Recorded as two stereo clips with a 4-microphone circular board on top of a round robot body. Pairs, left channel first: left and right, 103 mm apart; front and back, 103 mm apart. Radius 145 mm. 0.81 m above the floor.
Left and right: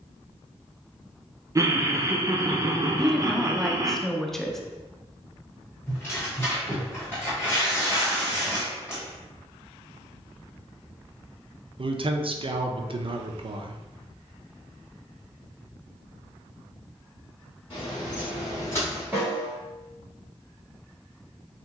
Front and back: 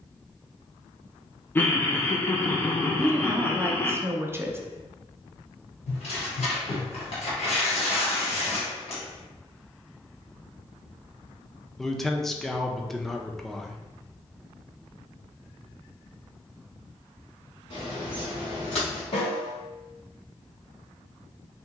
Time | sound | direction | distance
1.6 | laughter | 55° right | 0.6 m
3.0 | a woman speaking | 170° left | 0.6 m
5.9 | tearing paper | 20° left | 1.1 m
11.8 | a man speaking | 85° right | 0.6 m
17.7 | footsteps | 50° left | 1.4 m
19.1 | a snare drum | 15° right | 2.0 m